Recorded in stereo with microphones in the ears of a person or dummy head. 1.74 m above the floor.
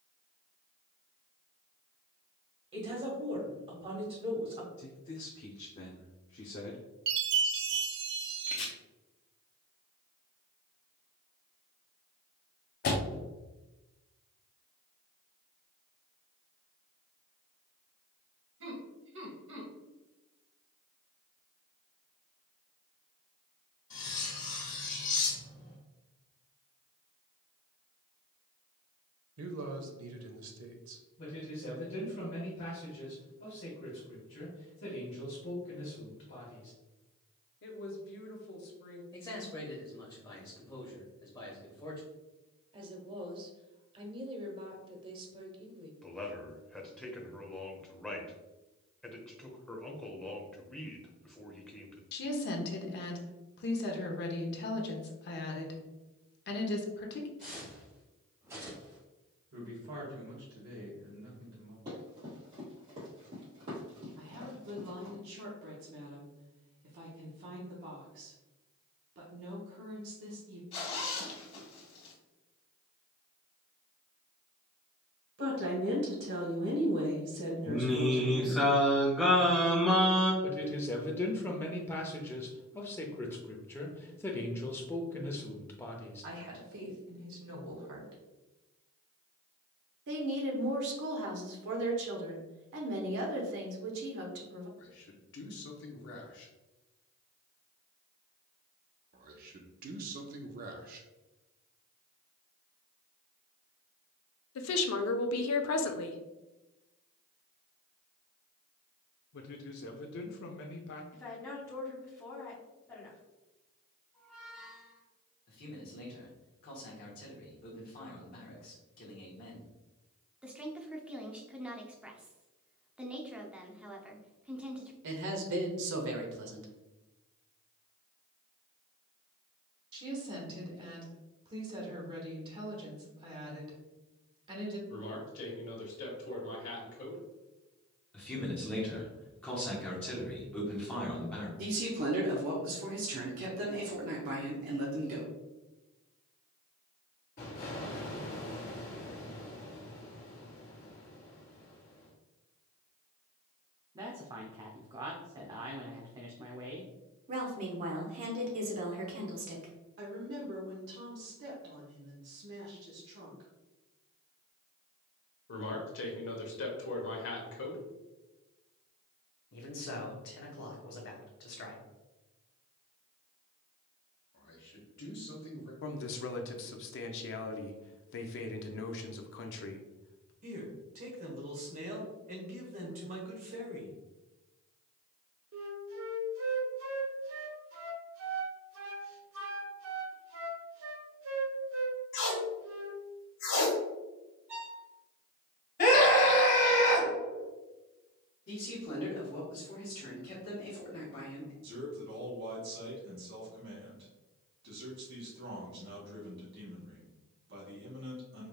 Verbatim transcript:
It has a hole upon its nose. I'll take this peach then, she said. But it is evident from many passages of sacred scripture that angels spoke in assumed bodies. She assented, and, pleased at her ready intelligence, I added, and it is particular. I have a good line in shortbreads, madam, if I can find the box. But no currants this evening. But I meant to tell you anyway, said Nurse Ni sa ga ma. But it is evident from many passages of sacred scripture that angels spoke in assumed bodies. I had faith in his noble heart. They needed more schoolhouses for their children, and many other things which he hoped to provide. I should do something rash. I should do something rash. The fishmonger will be here presently. But it is evident from many passages. If I had not adored her before, I... But enough. A few minutes later, Cossack artillery opened fire on the barracks, killing eight men. The strength of her feelings she could not express. The nature of them, however, contented her. It has been so very pleasant. She assented, and, pleased at her ready intelligence, I added, and it is... remarked, taking another step toward my hat and coat. A few minutes later, Cossack artillery opened fire on the barracks. These he plundered of what was for his turn, kept them a fortnight by him, and let them go. That's a fine cat you've got, said I when I had finished my whey. Ralph meanwhile handed Isabel her candlestick. I remember when Tom stepped on him and smashed his trunk. Remarked, taking another step toward my hat and coat. Even so, ten o'clock was about to strike. I should do something. From this relative substantiality, they fade into notions of country. Here, take them, little snail, and give them to my good fairy. These he plundered of what was for his turn, kept them a fortnight by him. Observe that all wide sight and self-command deserts these throngs now driven to demonry by the imminent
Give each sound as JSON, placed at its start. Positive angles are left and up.
{"t": 2.7, "sound": "a woman speaking", "side_deg": -30, "distance_m": 1.6}
{"t": 4.8, "sound": "a man speaking", "side_deg": 35, "distance_m": 0.7}
{"t": 7.1, "sound": "a chime", "side_deg": -65, "distance_m": 0.7}
{"t": 8.5, "sound": "chopping", "side_deg": 20, "distance_m": 0.5}
{"t": 12.8, "sound": "a door slam", "side_deg": 40, "distance_m": 0.6}
{"t": 18.6, "sound": "laughter", "side_deg": -75, "distance_m": 2.0}
{"t": 23.9, "sound": "cutlery clinking", "side_deg": 40, "distance_m": 1.5}
{"t": 29.4, "sound": "a man speaking", "side_deg": -80, "distance_m": 0.9}
{"t": 31.2, "sound": "a man speaking", "side_deg": 55, "distance_m": 1.9}
{"t": 37.6, "sound": "a woman speaking", "side_deg": 50, "distance_m": 0.8}
{"t": 39.1, "sound": "a man speaking", "side_deg": 20, "distance_m": 1.3}
{"t": 42.7, "sound": "a woman speaking", "side_deg": -25, "distance_m": 1.1}
{"t": 46.0, "sound": "a man speaking", "side_deg": 5, "distance_m": 0.9}
{"t": 52.1, "sound": "a woman speaking", "side_deg": 60, "distance_m": 0.9}
{"t": 57.4, "sound": "footsteps", "side_deg": 5, "distance_m": 1.8}
{"t": 59.5, "sound": "a man speaking", "side_deg": -70, "distance_m": 1.7}
{"t": 61.9, "sound": "running footsteps", "side_deg": -25, "distance_m": 1.9}
{"t": 64.2, "sound": "a woman speaking", "side_deg": -60, "distance_m": 0.9}
{"t": 70.7, "sound": "a zipper", "side_deg": 35, "distance_m": 1.4}
{"t": 75.4, "sound": "a woman speaking", "side_deg": -70, "distance_m": 2.0}
{"t": 77.7, "sound": "singing", "side_deg": 0, "distance_m": 1.0}
{"t": 80.4, "sound": "a man speaking", "side_deg": 15, "distance_m": 0.6}
{"t": 86.2, "sound": "a woman speaking", "side_deg": -65, "distance_m": 1.7}
{"t": 90.1, "sound": "a woman speaking", "side_deg": -65, "distance_m": 1.0}
{"t": 94.8, "sound": "a man speaking", "side_deg": 65, "distance_m": 0.9}
{"t": 99.1, "sound": "a man speaking", "side_deg": -50, "distance_m": 0.6}
{"t": 104.5, "sound": "a woman speaking", "side_deg": 80, "distance_m": 0.6}
{"t": 109.3, "sound": "a man speaking", "side_deg": 65, "distance_m": 0.7}
{"t": 111.1, "sound": "a woman speaking", "side_deg": 10, "distance_m": 0.9}
{"t": 114.1, "sound": "a squeak", "side_deg": 0, "distance_m": 1.4}
{"t": 115.5, "sound": "a man speaking", "side_deg": 45, "distance_m": 1.4}
{"t": 120.4, "sound": "a woman speaking", "side_deg": -10, "distance_m": 0.7}
{"t": 125.0, "sound": "a man speaking", "side_deg": -65, "distance_m": 0.9}
{"t": 129.9, "sound": "a woman speaking", "side_deg": -30, "distance_m": 1.2}
{"t": 134.9, "sound": "a man speaking", "side_deg": 55, "distance_m": 1.5}
{"t": 138.1, "sound": "a man speaking", "side_deg": 5, "distance_m": 1.1}
{"t": 141.6, "sound": "a man speaking", "side_deg": -45, "distance_m": 0.8}
{"t": 147.4, "sound": "an explosion", "side_deg": 35, "distance_m": 1.6}
{"t": 153.9, "sound": "a man speaking", "side_deg": -25, "distance_m": 0.6}
{"t": 157.3, "sound": "a woman speaking", "side_deg": -40, "distance_m": 1.0}
{"t": 160.0, "sound": "a woman speaking", "side_deg": -60, "distance_m": 1.0}
{"t": 165.5, "sound": "a man speaking", "side_deg": 75, "distance_m": 1.1}
{"t": 169.5, "sound": "a man speaking", "side_deg": 55, "distance_m": 1.1}
{"t": 174.3, "sound": "a man speaking", "side_deg": 55, "distance_m": 1.4}
{"t": 175.8, "sound": "a man speaking", "side_deg": 60, "distance_m": 0.6}
{"t": 180.4, "sound": "a man speaking", "side_deg": -45, "distance_m": 1.3}
{"t": 185.5, "sound": "a flute", "side_deg": -80, "distance_m": 0.8}
{"t": 192.1, "sound": "tape being pulled", "side_deg": 75, "distance_m": 1.2}
{"t": 194.5, "sound": "a violin", "side_deg": -15, "distance_m": 0.7}
{"t": 195.8, "sound": "a scream", "side_deg": 55, "distance_m": 1.9}
{"t": 198.5, "sound": "a man speaking", "side_deg": 45, "distance_m": 1.7}
{"t": 201.6, "sound": "a man speaking", "side_deg": -60, "distance_m": 1.9}